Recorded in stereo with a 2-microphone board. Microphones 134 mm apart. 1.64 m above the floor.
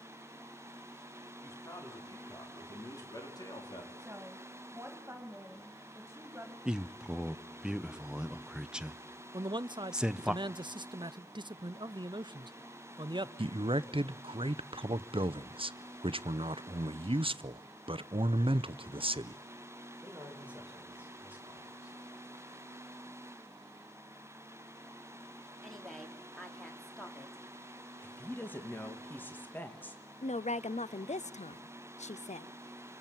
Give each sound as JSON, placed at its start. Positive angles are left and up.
{"t": 1.4, "sound": "a man speaking", "side_deg": 20, "distance_m": 5.0}
{"t": 4.0, "sound": "a woman speaking", "side_deg": -15, "distance_m": 1.9}
{"t": 6.7, "sound": "a man speaking", "side_deg": -5, "distance_m": 0.7}
{"t": 9.3, "sound": "a man speaking", "side_deg": -35, "distance_m": 0.6}
{"t": 13.4, "sound": "a man speaking", "side_deg": -45, "distance_m": 0.6}
{"t": 20.0, "sound": "a man speaking", "side_deg": -10, "distance_m": 5.0}
{"t": 25.6, "sound": "a woman speaking", "side_deg": 0, "distance_m": 3.0}
{"t": 28.0, "sound": "a woman speaking", "side_deg": 15, "distance_m": 2.0}
{"t": 30.2, "sound": "a woman speaking", "side_deg": 65, "distance_m": 0.5}